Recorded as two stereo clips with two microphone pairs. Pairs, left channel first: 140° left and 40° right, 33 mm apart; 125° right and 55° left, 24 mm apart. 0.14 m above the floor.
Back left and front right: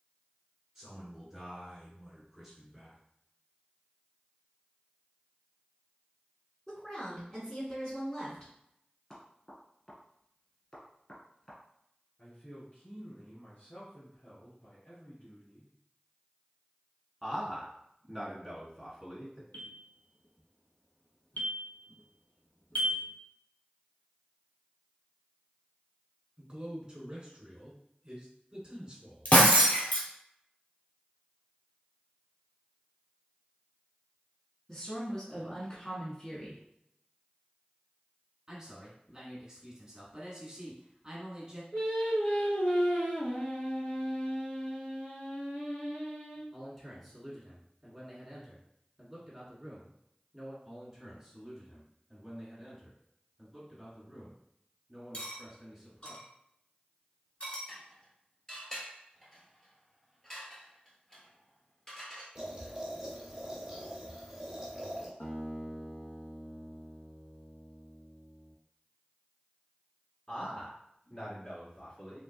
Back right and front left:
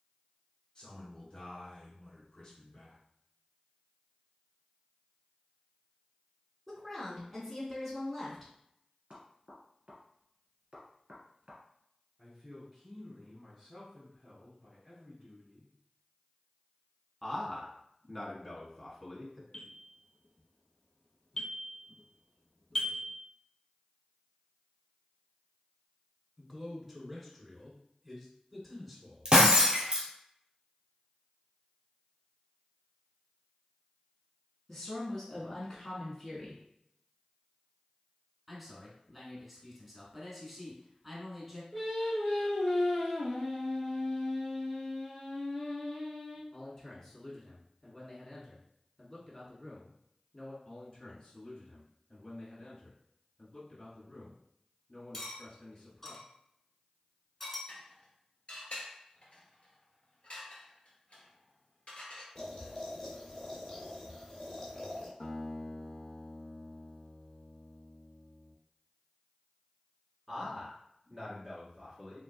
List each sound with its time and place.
0.8 s a man speaking: 120° right, 1.4 m
6.7 s a woman speaking: 135° left, 1.5 m
9.1 s knocking: 80° left, 1.6 m
12.2 s a man speaking: 125° left, 1.9 m
17.2 s a man speaking: straight behind, 1.1 m
19.5 s a bell: 165° left, 0.8 m
26.4 s a man speaking: 70° right, 1.3 m
29.2 s breaking glass: 110° left, 1.4 m
34.7 s a woman speaking: 170° right, 1.2 m
38.5 s a man speaking: 40° right, 1.6 m
41.7 s singing: 150° left, 1.9 m
46.5 s a man speaking: 135° right, 1.3 m
50.6 s a man speaking: 130° right, 1.8 m
55.1 s cutlery clinking: 170° left, 0.8 m
57.7 s dishes clattering: 150° right, 1.4 m
62.4 s boiling: 95° right, 1.6 m
65.2 s a guitar: 175° left, 1.2 m
70.3 s a man speaking: 135° left, 1.8 m